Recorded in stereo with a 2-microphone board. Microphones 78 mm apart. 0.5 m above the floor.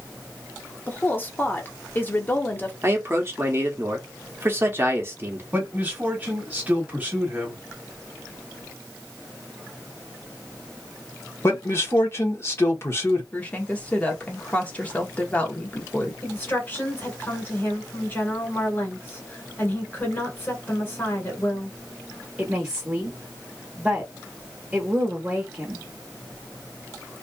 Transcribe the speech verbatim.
The whole spot is redolent of... I approached my native north, for such I esteemed. But misfortune still pursued him. But misfortune still pursued. Grushenka stood up and crossed herself devoutly before the king. Instructions had come to him from General Marlanx, and he could not set them aside at will. It may sleep, but it will awaken.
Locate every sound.
0.9 s a woman speaking: 25° left (ahead or behind), 0.7 m
2.8 s a man speaking: 35° right (ahead or behind), 0.7 m
5.5 s a man speaking: 20° right (ahead or behind), 1.3 m
11.4 s a man speaking: 35° left (ahead or behind), 0.8 m
13.3 s a woman speaking: 20° left (ahead or behind), 0.8 m
16.2 s a woman speaking: 25° left (ahead or behind), 1.7 m
22.4 s a woman speaking: 15° right (ahead or behind), 1.1 m